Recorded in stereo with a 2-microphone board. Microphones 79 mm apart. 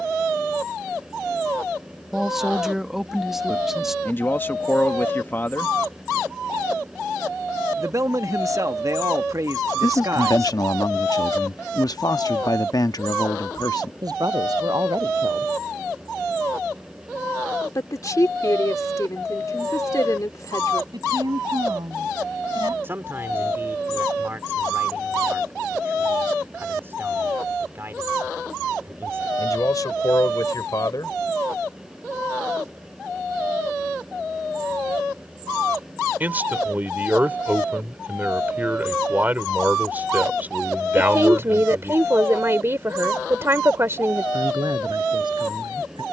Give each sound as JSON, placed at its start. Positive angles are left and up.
{"t": 2.1, "sound": "a man speaking", "side_deg": -5}
{"t": 4.0, "sound": "a man speaking", "side_deg": 25}
{"t": 7.8, "sound": "a man speaking", "side_deg": -45}
{"t": 9.8, "sound": "a man speaking", "side_deg": 55}
{"t": 14.0, "sound": "a woman speaking", "side_deg": -55}
{"t": 17.8, "sound": "a woman speaking", "side_deg": 50}
{"t": 20.9, "sound": "a woman speaking", "side_deg": -65}
{"t": 22.8, "sound": "a man speaking", "side_deg": -30}
{"t": 29.4, "sound": "a man speaking", "side_deg": 50}
{"t": 36.2, "sound": "a man speaking", "side_deg": -25}
{"t": 41.0, "sound": "a woman speaking", "side_deg": -35}
{"t": 44.3, "sound": "a man speaking", "side_deg": -75}